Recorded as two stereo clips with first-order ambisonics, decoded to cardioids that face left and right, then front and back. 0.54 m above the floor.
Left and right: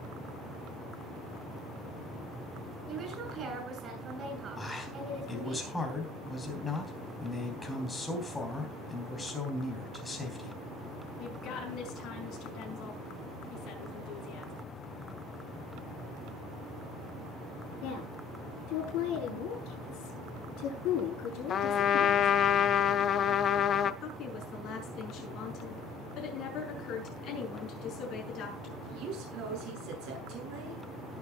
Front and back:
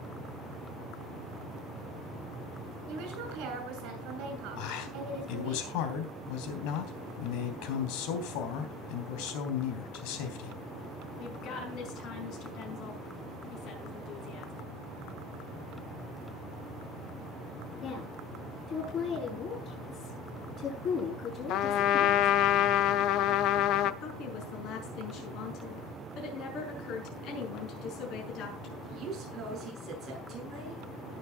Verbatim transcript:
The original pair were sent from Bangkok. Uh, and it, it was hard, was it not? And they had come so far and were so near to safety. We've got him this time, Mister Denzel, he said with enthusiasm. Now, to apply it in war case, to whom could you have this? Coffee was the last thing she wanted, but it never occurred to anyone to disobey the doctor. You suppose he sits up too late?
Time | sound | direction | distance
2.9 | a woman speaking | 150° right | 7.5 m
4.6 | a man speaking | 10° left | 3.5 m
11.2 | a woman speaking | 40° left | 5.5 m
17.8 | a woman speaking | 55° left | 7 m
21.5 | a trumpet | 30° left | 0.7 m
24.0 | a woman speaking | 40° left | 6 m
28.8 | a woman speaking | 120° right | 7.5 m